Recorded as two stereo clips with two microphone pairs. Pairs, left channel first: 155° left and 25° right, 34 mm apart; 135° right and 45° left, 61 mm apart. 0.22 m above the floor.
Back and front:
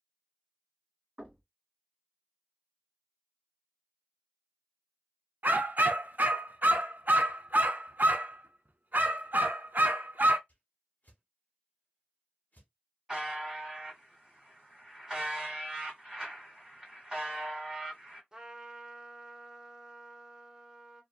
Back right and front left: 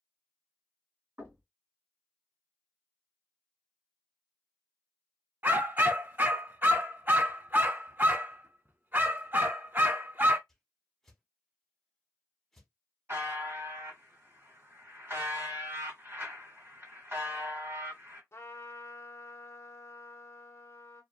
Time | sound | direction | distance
1.2 | knocking | 15° left | 1.7 m
5.4 | a dog barking | 10° right | 0.5 m
10.5 | a whoosh | 140° left | 0.9 m
13.1 | a buzzer | 45° left | 1.7 m
18.3 | a trumpet | 95° right | 0.6 m